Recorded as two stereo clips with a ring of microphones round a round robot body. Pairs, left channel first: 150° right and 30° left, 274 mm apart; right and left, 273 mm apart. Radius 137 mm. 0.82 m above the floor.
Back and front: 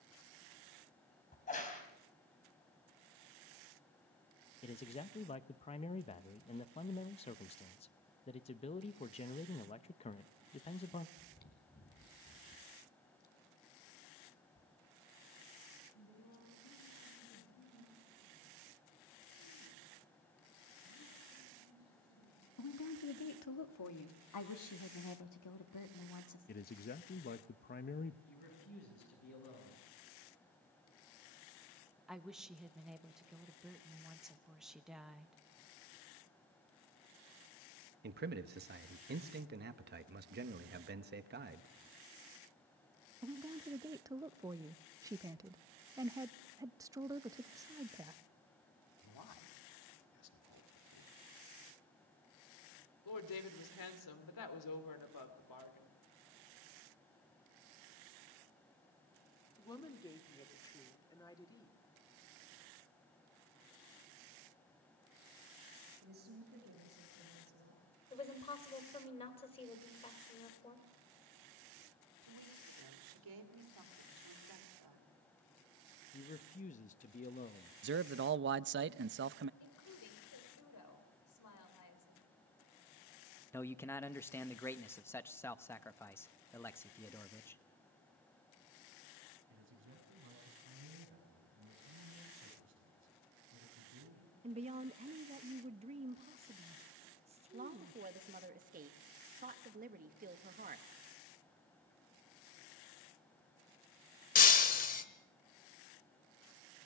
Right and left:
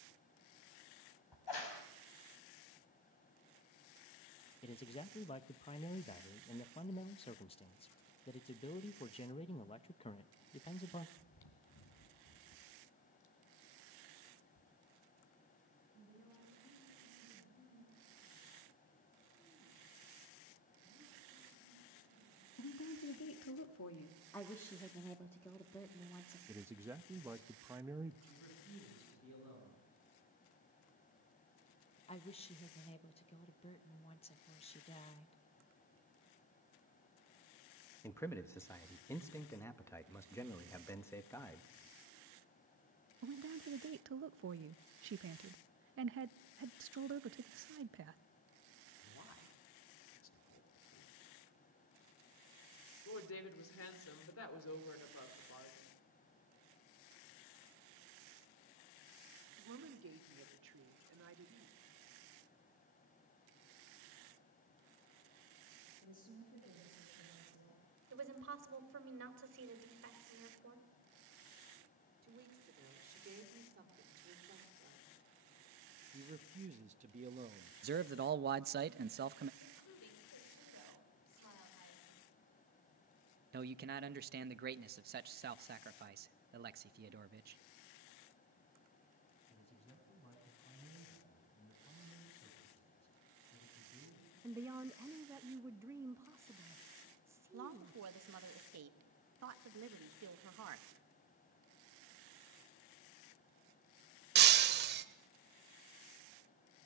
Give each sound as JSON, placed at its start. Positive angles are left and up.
{"t": 1.3, "sound": "a crack", "azimuth_deg": -85, "distance_m": 4.5}
{"t": 4.6, "sound": "a man speaking", "azimuth_deg": -125, "distance_m": 0.7}
{"t": 11.2, "sound": "chewing", "azimuth_deg": -90, "distance_m": 2.0}
{"t": 15.9, "sound": "a woman speaking", "azimuth_deg": -165, "distance_m": 9.0}
{"t": 22.6, "sound": "a woman speaking", "azimuth_deg": -130, "distance_m": 2.0}
{"t": 24.3, "sound": "a woman speaking", "azimuth_deg": -170, "distance_m": 1.3}
{"t": 26.5, "sound": "a man speaking", "azimuth_deg": 170, "distance_m": 0.6}
{"t": 28.3, "sound": "a man speaking", "azimuth_deg": -135, "distance_m": 10.0}
{"t": 32.1, "sound": "a woman speaking", "azimuth_deg": -55, "distance_m": 1.0}
{"t": 38.0, "sound": "a man speaking", "azimuth_deg": -10, "distance_m": 1.1}
{"t": 43.2, "sound": "a woman speaking", "azimuth_deg": 105, "distance_m": 0.5}
{"t": 49.0, "sound": "a man speaking", "azimuth_deg": -135, "distance_m": 2.0}
{"t": 53.0, "sound": "a woman speaking", "azimuth_deg": -135, "distance_m": 3.0}
{"t": 59.6, "sound": "a woman speaking", "azimuth_deg": 135, "distance_m": 1.8}
{"t": 66.0, "sound": "a woman speaking", "azimuth_deg": -30, "distance_m": 9.5}
{"t": 68.1, "sound": "a woman speaking", "azimuth_deg": 140, "distance_m": 3.0}
{"t": 72.2, "sound": "a woman speaking", "azimuth_deg": 30, "distance_m": 3.5}
{"t": 76.1, "sound": "a man speaking", "azimuth_deg": 150, "distance_m": 0.7}
{"t": 77.8, "sound": "a man speaking", "azimuth_deg": 55, "distance_m": 0.5}
{"t": 79.6, "sound": "a woman speaking", "azimuth_deg": -125, "distance_m": 4.0}
{"t": 83.5, "sound": "a man speaking", "azimuth_deg": 130, "distance_m": 0.7}
{"t": 89.5, "sound": "a man speaking", "azimuth_deg": -20, "distance_m": 8.5}
{"t": 94.4, "sound": "a woman speaking", "azimuth_deg": 25, "distance_m": 0.7}
{"t": 97.5, "sound": "a woman speaking", "azimuth_deg": 85, "distance_m": 1.3}
{"t": 104.3, "sound": "breaking glass", "azimuth_deg": 145, "distance_m": 1.4}